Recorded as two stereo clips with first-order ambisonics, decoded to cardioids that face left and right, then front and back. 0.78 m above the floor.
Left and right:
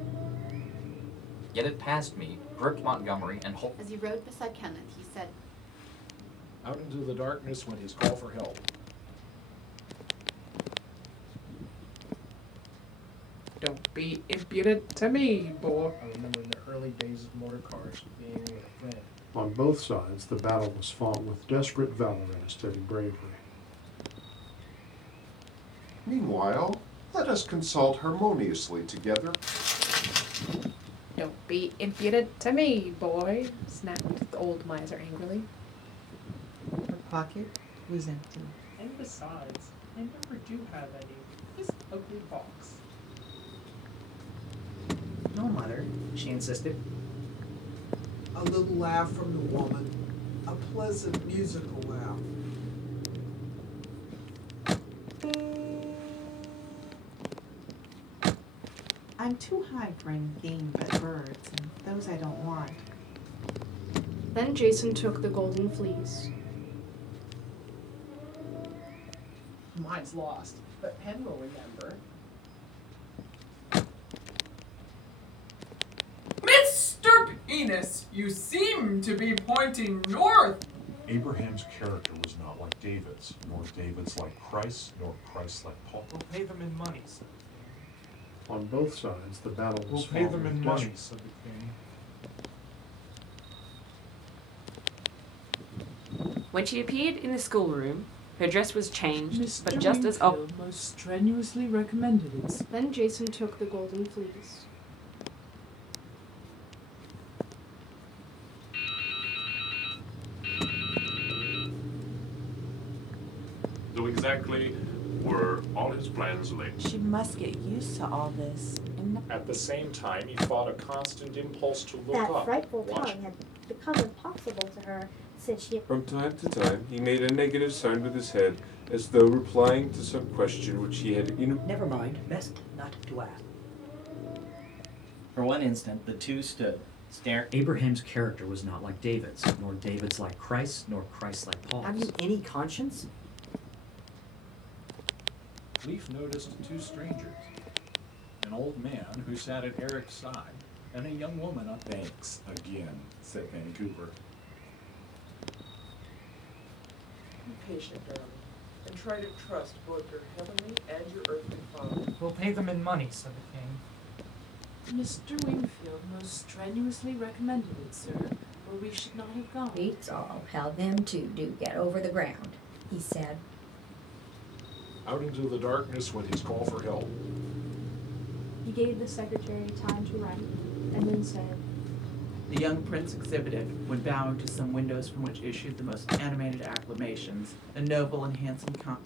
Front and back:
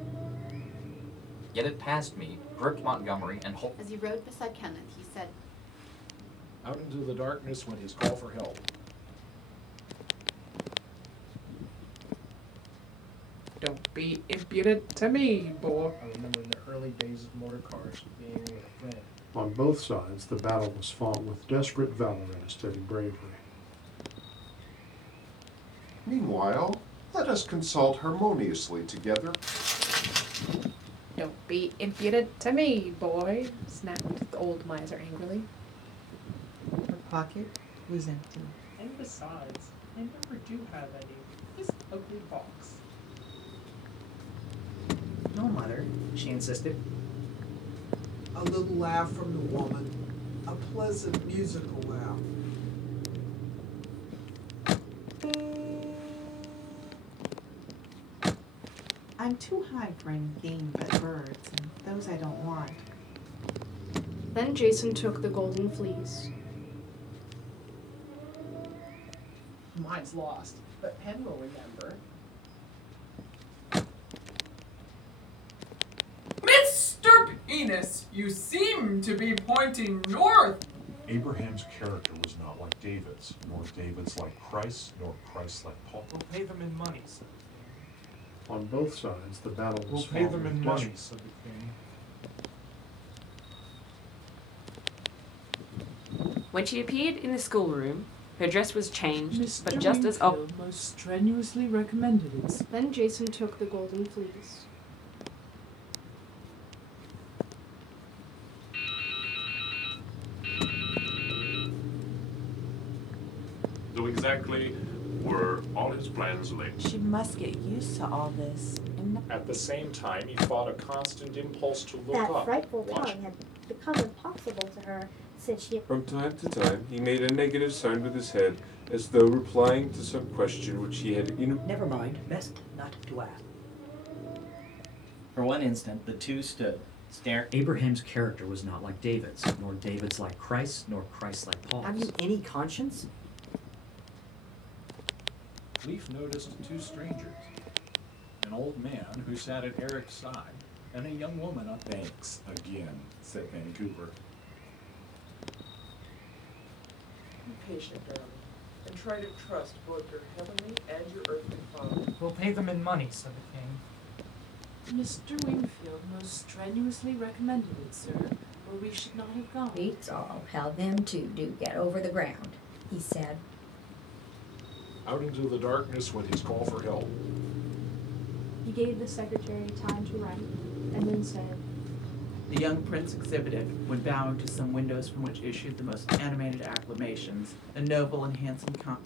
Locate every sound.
1.5 s a man speaking: 65° left, 1.2 m
3.8 s a woman speaking: 40° right, 0.6 m
6.6 s a man speaking: 110° left, 0.7 m
13.6 s a woman speaking: 160° left, 0.6 m
16.0 s a man speaking: 90° left, 1.6 m
19.3 s a man speaking: 85° left, 1.7 m
26.1 s a man speaking: 120° right, 0.9 m
29.4 s crumpling: 90° left, 0.8 m
31.2 s a woman speaking: 120° left, 0.5 m
36.9 s a woman speaking: 155° right, 0.7 m
38.8 s a woman speaking: 30° left, 1.4 m
45.3 s a man speaking: 25° left, 0.7 m
48.4 s a woman speaking: 80° left, 1.5 m
55.2 s a piano: 120° right, 0.9 m
59.2 s a woman speaking: 70° left, 1.6 m
64.3 s a woman speaking: 55° right, 0.7 m
69.7 s a woman speaking: 160° right, 1.2 m
76.4 s a shout: 40° left, 1.3 m
81.1 s a man speaking: 90° left, 1.6 m
86.1 s a man speaking: 170° right, 1.3 m
88.5 s a man speaking: 55° left, 1.0 m
89.9 s a man speaking: 105° left, 0.7 m
96.5 s a woman speaking: 55° right, 0.5 m
99.3 s a woman speaking: 175° left, 0.7 m
102.7 s a woman speaking: 175° right, 0.6 m
108.7 s dripping: 80° left, 0.9 m
114.0 s a man speaking: 15° left, 1.2 m
116.8 s a woman speaking: 70° right, 0.5 m
119.3 s a man speaking: 105° right, 1.0 m
122.1 s a woman speaking: straight behind, 1.0 m
125.9 s a man speaking: 75° left, 1.0 m
131.7 s a man speaking: 135° right, 0.8 m
135.4 s a man speaking: 100° right, 1.3 m
137.5 s a man speaking: 35° left, 0.6 m
141.8 s a man speaking: 160° left, 0.9 m
145.8 s a man speaking: 35° left, 0.9 m
151.9 s a man speaking: 130° right, 0.9 m
157.4 s a woman speaking: 25° left, 1.4 m
162.2 s a man speaking: 25° right, 0.7 m
164.9 s a woman speaking: straight behind, 1.5 m
169.7 s a woman speaking: 40° right, 0.8 m
175.1 s a man speaking: 15° left, 0.9 m
178.7 s a woman speaking: 150° left, 0.8 m
182.5 s a woman speaking: 15° right, 0.9 m